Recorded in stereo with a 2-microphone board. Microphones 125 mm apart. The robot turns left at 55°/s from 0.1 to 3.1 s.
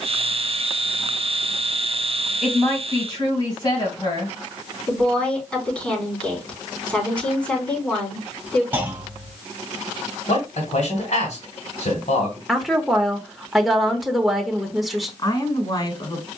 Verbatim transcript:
It might be truly said of her. The Boy of the Canongate, seventeen seventy-one through... What a question to ask, said Fogg. After a while, I got onto the wagon with Mister S I am the wife of a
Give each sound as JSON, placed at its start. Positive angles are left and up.
{"t": 2.4, "sound": "a woman speaking", "azimuth_deg": 180, "distance_m": 2.0}
{"t": 4.9, "sound": "a woman speaking", "side_deg": 10, "distance_m": 3.0}
{"t": 8.7, "sound": "a clunk", "side_deg": -15, "distance_m": 1.9}
{"t": 10.3, "sound": "a man speaking", "side_deg": 70, "distance_m": 2.5}
{"t": 12.5, "sound": "a woman speaking", "side_deg": 0, "distance_m": 1.0}
{"t": 15.2, "sound": "a woman speaking", "side_deg": 40, "distance_m": 1.5}